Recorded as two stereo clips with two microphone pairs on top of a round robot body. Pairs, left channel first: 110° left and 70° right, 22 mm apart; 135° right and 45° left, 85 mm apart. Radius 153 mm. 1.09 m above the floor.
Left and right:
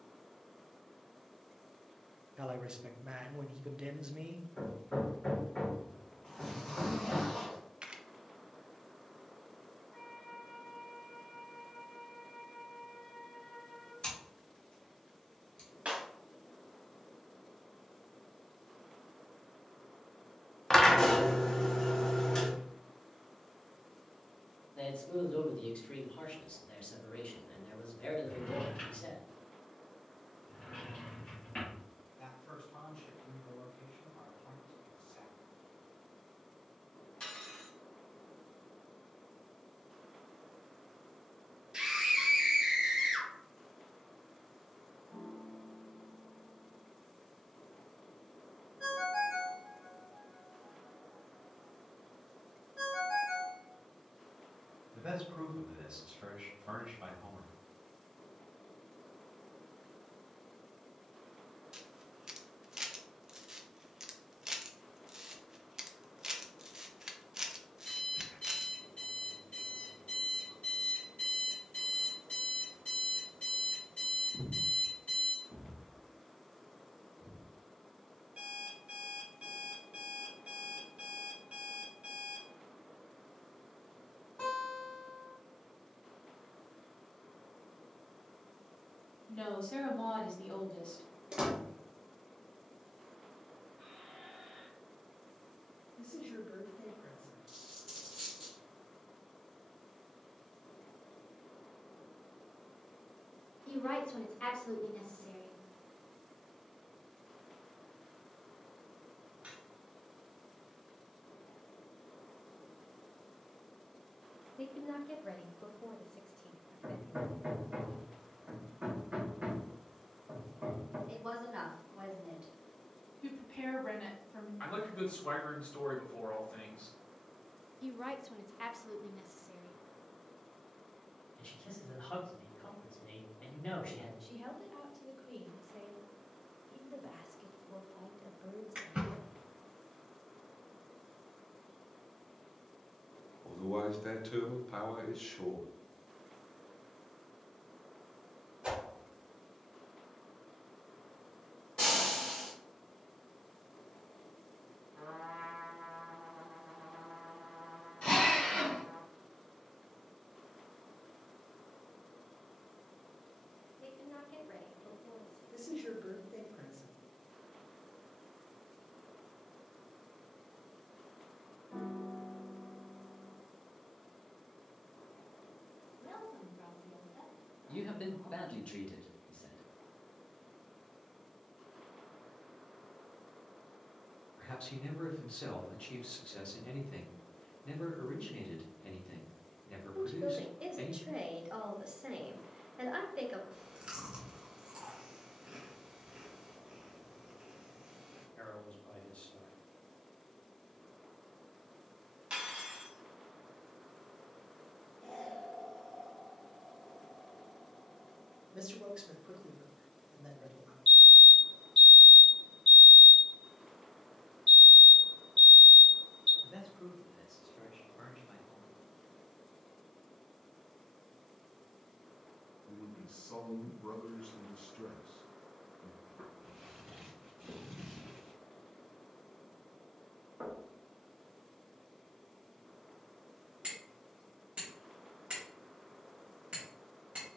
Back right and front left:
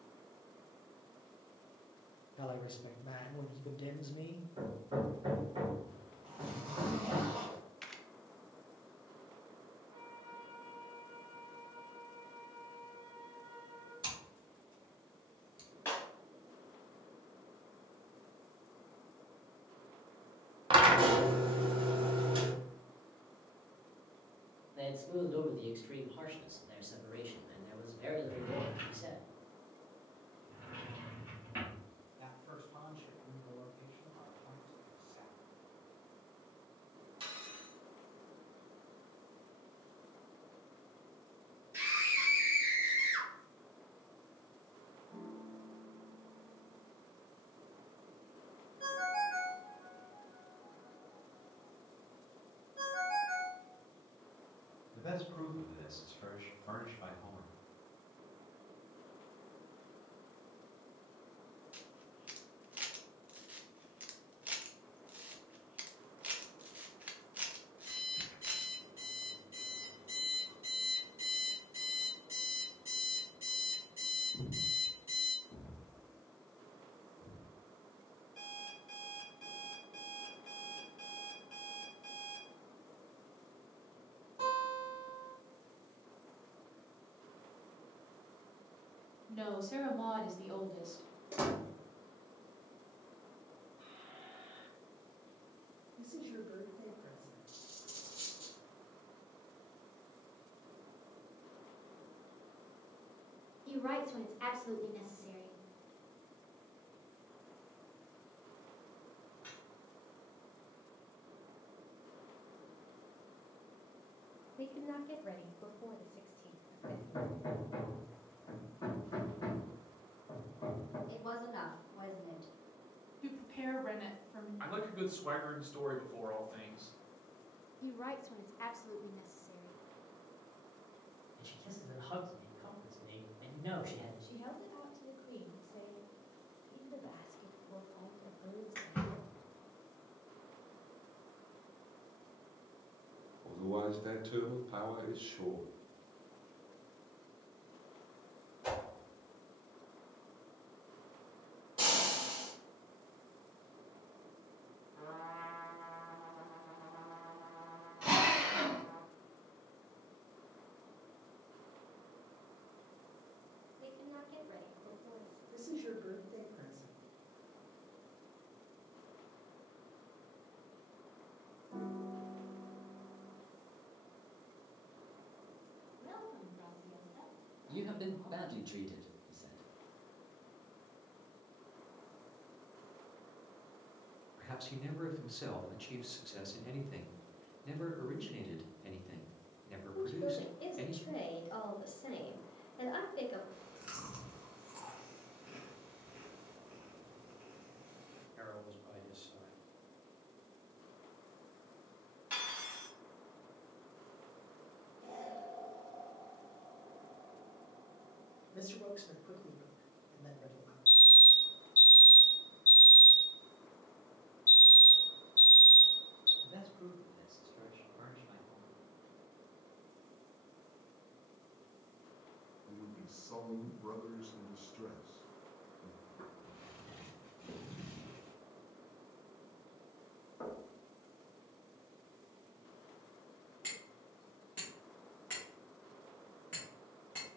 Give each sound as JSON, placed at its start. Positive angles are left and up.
{"t": 2.4, "sound": "a man speaking", "azimuth_deg": -115, "distance_m": 0.6}
{"t": 4.6, "sound": "hammering", "azimuth_deg": 60, "distance_m": 1.1}
{"t": 6.2, "sound": "a zipper", "azimuth_deg": 70, "distance_m": 1.7}
{"t": 7.8, "sound": "a camera shutter", "azimuth_deg": -50, "distance_m": 0.6}
{"t": 9.9, "sound": "a flute", "azimuth_deg": 70, "distance_m": 1.6}
{"t": 14.0, "sound": "scissors", "azimuth_deg": 65, "distance_m": 1.4}
{"t": 15.8, "sound": "breaking glass", "azimuth_deg": -65, "distance_m": 1.1}
{"t": 20.7, "sound": "a drill", "azimuth_deg": 40, "distance_m": 0.8}
{"t": 24.8, "sound": "a man speaking", "azimuth_deg": 115, "distance_m": 1.2}
{"t": 28.2, "sound": "a drawer", "azimuth_deg": 105, "distance_m": 0.7}
{"t": 32.2, "sound": "a man speaking", "azimuth_deg": 60, "distance_m": 0.9}
{"t": 37.2, "sound": "cutlery clinking", "azimuth_deg": 60, "distance_m": 1.1}
{"t": 41.7, "sound": "a scream", "azimuth_deg": -20, "distance_m": 1.2}
{"t": 45.1, "sound": "a piano", "azimuth_deg": 90, "distance_m": 1.1}
{"t": 48.8, "sound": "a ringtone", "azimuth_deg": 35, "distance_m": 0.6}
{"t": 54.9, "sound": "a man speaking", "azimuth_deg": -105, "distance_m": 1.3}
{"t": 61.7, "sound": "a camera shutter", "azimuth_deg": -30, "distance_m": 0.7}
{"t": 67.8, "sound": "an alarm clock", "azimuth_deg": 105, "distance_m": 1.1}
{"t": 74.3, "sound": "breathing", "azimuth_deg": -110, "distance_m": 0.6}
{"t": 78.4, "sound": "an alarm clock", "azimuth_deg": -45, "distance_m": 0.9}
{"t": 84.4, "sound": "a guitar", "azimuth_deg": 65, "distance_m": 1.5}
{"t": 89.3, "sound": "a woman speaking", "azimuth_deg": 145, "distance_m": 1.3}
{"t": 91.3, "sound": "a door slam", "azimuth_deg": -25, "distance_m": 1.0}
{"t": 93.8, "sound": "a squeak", "azimuth_deg": 60, "distance_m": 1.5}
{"t": 96.0, "sound": "a woman speaking", "azimuth_deg": 70, "distance_m": 1.0}
{"t": 97.5, "sound": "a dropped coin", "azimuth_deg": 40, "distance_m": 0.6}
{"t": 103.7, "sound": "a woman speaking", "azimuth_deg": 125, "distance_m": 1.2}
{"t": 109.4, "sound": "dripping", "azimuth_deg": -60, "distance_m": 0.8}
{"t": 114.6, "sound": "a woman speaking", "azimuth_deg": 170, "distance_m": 0.5}
{"t": 116.8, "sound": "hammering", "azimuth_deg": -90, "distance_m": 0.8}
{"t": 121.1, "sound": "a woman speaking", "azimuth_deg": -110, "distance_m": 1.2}
{"t": 123.2, "sound": "a woman speaking", "azimuth_deg": 150, "distance_m": 1.2}
{"t": 124.6, "sound": "a man speaking", "azimuth_deg": 120, "distance_m": 1.2}
{"t": 127.8, "sound": "a woman speaking", "azimuth_deg": -135, "distance_m": 0.6}
{"t": 131.4, "sound": "a man speaking", "azimuth_deg": 80, "distance_m": 1.4}
{"t": 134.2, "sound": "a woman speaking", "azimuth_deg": -150, "distance_m": 0.9}
{"t": 138.8, "sound": "a splash", "azimuth_deg": -55, "distance_m": 1.2}
{"t": 143.4, "sound": "a man speaking", "azimuth_deg": 25, "distance_m": 0.7}
{"t": 148.6, "sound": "a whoosh", "azimuth_deg": -35, "distance_m": 1.2}
{"t": 151.8, "sound": "frying", "azimuth_deg": 65, "distance_m": 0.8}
{"t": 154.9, "sound": "a trumpet", "azimuth_deg": -70, "distance_m": 1.3}
{"t": 158.0, "sound": "a drill", "azimuth_deg": 125, "distance_m": 0.8}
{"t": 163.8, "sound": "a woman speaking", "azimuth_deg": 60, "distance_m": 0.9}
{"t": 165.5, "sound": "a woman speaking", "azimuth_deg": 10, "distance_m": 1.0}
{"t": 171.7, "sound": "a piano", "azimuth_deg": 25, "distance_m": 0.7}
{"t": 176.0, "sound": "a woman speaking", "azimuth_deg": 135, "distance_m": 0.7}
{"t": 177.7, "sound": "a man speaking", "azimuth_deg": 80, "distance_m": 0.7}
{"t": 184.4, "sound": "a man speaking", "azimuth_deg": 140, "distance_m": 0.8}
{"t": 189.9, "sound": "a woman speaking", "azimuth_deg": -115, "distance_m": 0.8}
{"t": 193.5, "sound": "chewing", "azimuth_deg": -30, "distance_m": 0.6}
{"t": 198.4, "sound": "a man speaking", "azimuth_deg": 130, "distance_m": 1.0}
{"t": 202.3, "sound": "cutlery clinking", "azimuth_deg": -25, "distance_m": 0.8}
{"t": 205.0, "sound": "an explosion", "azimuth_deg": 65, "distance_m": 0.9}
{"t": 208.5, "sound": "a man speaking", "azimuth_deg": -75, "distance_m": 1.1}
{"t": 210.9, "sound": "a fire alarm", "azimuth_deg": 65, "distance_m": 1.8}
{"t": 216.4, "sound": "a man speaking", "azimuth_deg": 20, "distance_m": 0.9}
{"t": 222.7, "sound": "a man speaking", "azimuth_deg": 140, "distance_m": 1.5}
{"t": 226.1, "sound": "footsteps", "azimuth_deg": 175, "distance_m": 1.2}
{"t": 230.4, "sound": "knocking", "azimuth_deg": -70, "distance_m": 0.7}
{"t": 233.6, "sound": "hammering", "azimuth_deg": -55, "distance_m": 0.8}